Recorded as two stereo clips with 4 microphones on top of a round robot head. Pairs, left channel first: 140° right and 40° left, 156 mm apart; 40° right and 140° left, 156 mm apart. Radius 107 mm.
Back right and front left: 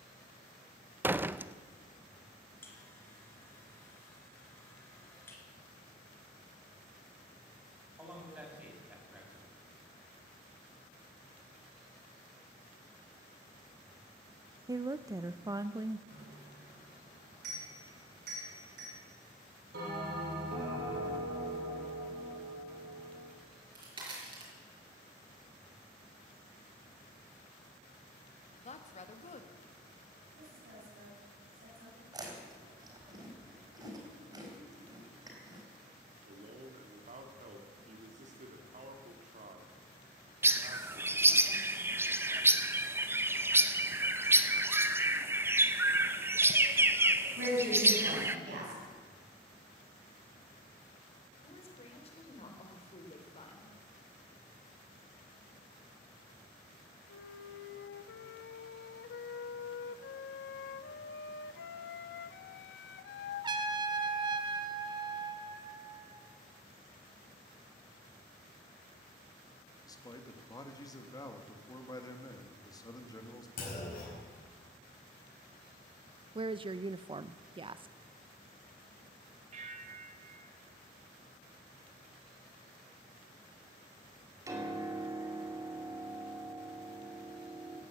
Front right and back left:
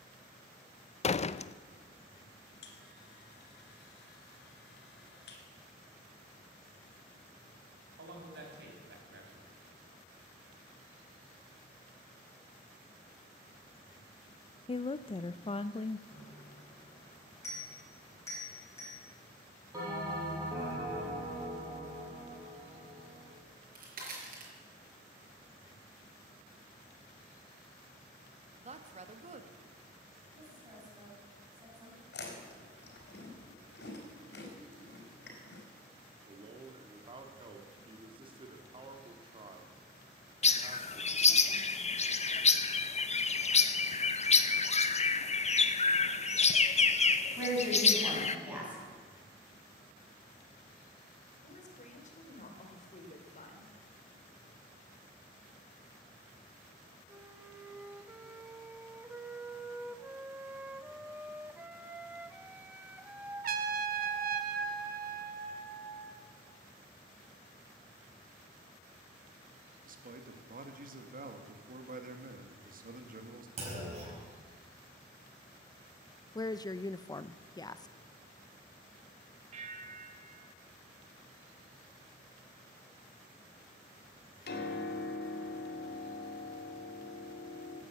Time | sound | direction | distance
1.0 | a door slam | 30° right | 0.5 m
2.6 | a buzzer | 60° right | 2 m
8.0 | a man speaking | 125° left | 5 m
14.7 | a woman speaking | 15° right | 0.6 m
16.1 | a bicycle bell | 30° left | 7.5 m
19.7 | a bell | 70° left | 6 m
23.4 | a crack | 105° left | 5.5 m
28.6 | a woman speaking | straight behind | 1.4 m
30.4 | a woman speaking | 75° left | 6 m
32.1 | chewing | 25° right | 4 m
36.3 | a man speaking | 80° left | 2 m
40.4 | a bird | 25° right | 0.9 m
47.4 | a woman speaking | 60° left | 7.5 m
51.4 | a woman speaking | 85° right | 3 m
57.1 | a flute | 140° right | 0.7 m
63.4 | a trumpet | 105° left | 1.0 m
69.9 | a man speaking | 155° left | 1.8 m
73.6 | a clunk | 170° right | 4.5 m
76.3 | a woman speaking | 10° left | 0.6 m
79.5 | a bell | 90° left | 1.3 m
84.5 | a piano | 30° right | 2.5 m